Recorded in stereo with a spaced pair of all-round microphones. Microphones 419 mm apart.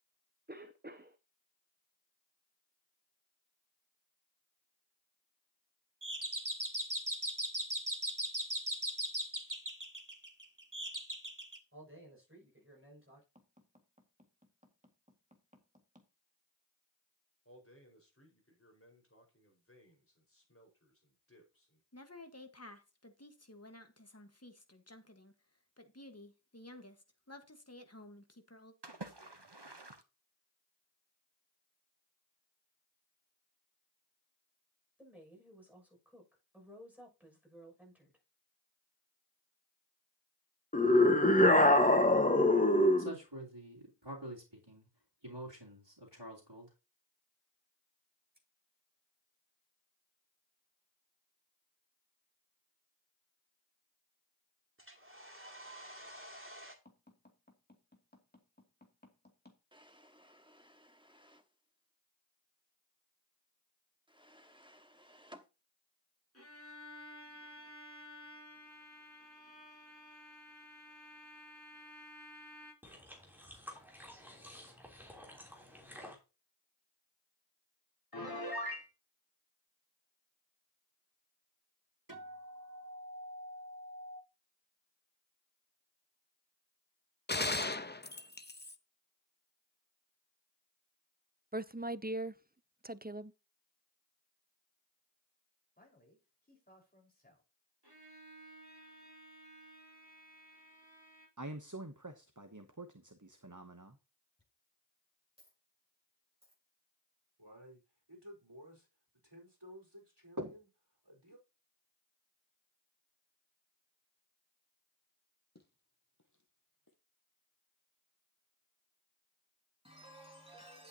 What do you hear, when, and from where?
0.5 s a cough: 25° right (ahead or behind), 0.7 m
6.0 s a doorbell: 45° right (ahead or behind), 1.3 m
11.7 s a man speaking: 30° right (ahead or behind), 6.5 m
13.3 s tapping: 20° right (ahead or behind), 1.9 m
17.4 s a man speaking: 30° left (ahead or behind), 5 m
21.9 s a woman speaking: 35° left (ahead or behind), 1.6 m
28.8 s a splash: 70° right (ahead or behind), 1.1 m
35.0 s a woman speaking: 5° right (ahead or behind), 6.5 m
40.7 s a scream: 20° left (ahead or behind), 1.4 m
43.0 s a man speaking: 75° right (ahead or behind), 3.5 m
48.3 s scissors: 20° right (ahead or behind), 10 m
54.8 s a hair dryer: 30° right (ahead or behind), 2 m
56.9 s tapping: 20° left (ahead or behind), 2.5 m
59.7 s a drawer: 10° right (ahead or behind), 1.0 m
66.3 s a violin: 30° right (ahead or behind), 5.5 m
72.8 s chewing: 5° right (ahead or behind), 3 m
78.1 s a piano: 55° left (ahead or behind), 2.5 m
82.1 s a guitar: 50° right (ahead or behind), 8.5 m
87.3 s a gunshot: 25° left (ahead or behind), 0.7 m
91.5 s a woman speaking: 20° right (ahead or behind), 0.5 m
95.8 s a man speaking: 20° left (ahead or behind), 5 m
97.8 s a violin: 65° right (ahead or behind), 4 m
101.4 s a man speaking: 45° right (ahead or behind), 0.9 m
104.4 s a dropped coin: 15° right (ahead or behind), 9 m
107.4 s a man speaking: 70° right (ahead or behind), 4.5 m
110.4 s knocking: 45° right (ahead or behind), 1.2 m
115.5 s footsteps: 40° left (ahead or behind), 3 m; by 117.0 s 50° left (ahead or behind), 2.5 m
119.8 s a chime: 15° right (ahead or behind), 4 m